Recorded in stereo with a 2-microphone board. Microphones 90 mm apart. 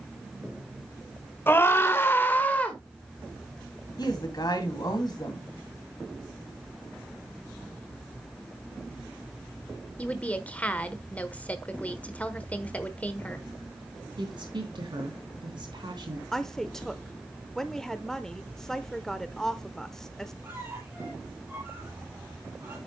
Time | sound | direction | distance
1.5 | a scream | 25° left (ahead or behind) | 1.6 m
4.0 | a woman speaking | 50° left (ahead or behind) | 2.5 m
10.0 | a woman speaking | 15° left (ahead or behind) | 1.0 m
14.2 | a woman speaking | 60° right (ahead or behind) | 3 m
16.3 | a woman speaking | 5° left (ahead or behind) | 0.8 m
20.4 | a squeak | 25° right (ahead or behind) | 5 m